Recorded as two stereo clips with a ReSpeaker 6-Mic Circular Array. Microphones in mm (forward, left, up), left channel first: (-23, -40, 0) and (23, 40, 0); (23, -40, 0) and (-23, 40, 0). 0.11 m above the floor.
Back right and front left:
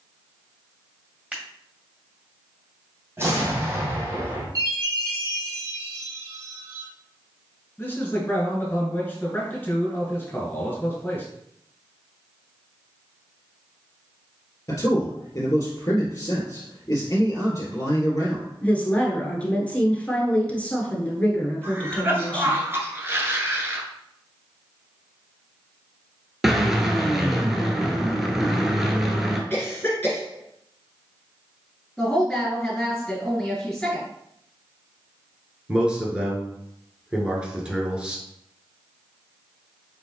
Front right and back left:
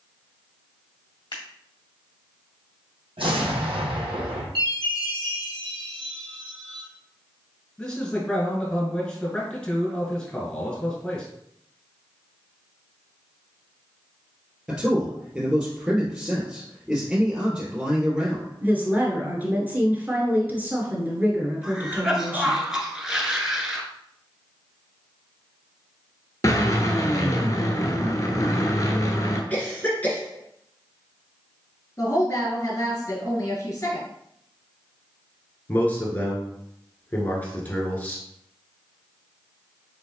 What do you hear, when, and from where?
1.3 s scissors: 20° right, 1.9 m
3.2 s an explosion: 125° left, 1.6 m
4.5 s a chime: 110° left, 2.5 m
7.8 s a man speaking: 120° right, 1.4 m
14.7 s a man speaking: 165° right, 2 m
18.6 s a woman speaking: 175° left, 1.4 m
21.6 s a cough: 45° left, 1.3 m
26.4 s a drill: 25° right, 0.9 m
29.5 s a cough: 100° right, 1.6 m
32.0 s a woman speaking: 40° right, 1.6 m
35.7 s a man speaking: 10° right, 1.5 m